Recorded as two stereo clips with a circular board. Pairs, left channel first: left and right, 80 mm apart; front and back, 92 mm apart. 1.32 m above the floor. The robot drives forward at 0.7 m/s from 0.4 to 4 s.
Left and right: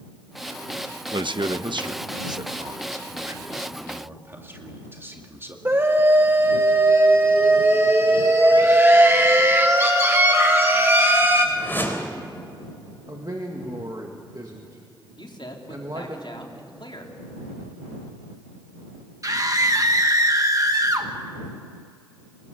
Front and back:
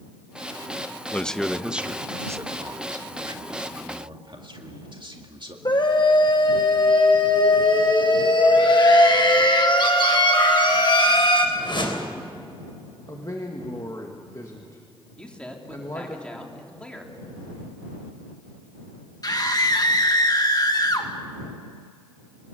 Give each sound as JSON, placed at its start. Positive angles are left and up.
{"t": 1.1, "sound": "a man speaking", "azimuth_deg": -75, "distance_m": 1.1}
{"t": 5.7, "sound": "a scream", "azimuth_deg": -30, "distance_m": 1.3}
{"t": 11.6, "sound": "a whoosh", "azimuth_deg": 30, "distance_m": 3.5}
{"t": 13.1, "sound": "a man speaking", "azimuth_deg": -50, "distance_m": 2.0}
{"t": 15.2, "sound": "a man speaking", "azimuth_deg": 80, "distance_m": 3.5}
{"t": 19.2, "sound": "a scream", "azimuth_deg": -45, "distance_m": 1.5}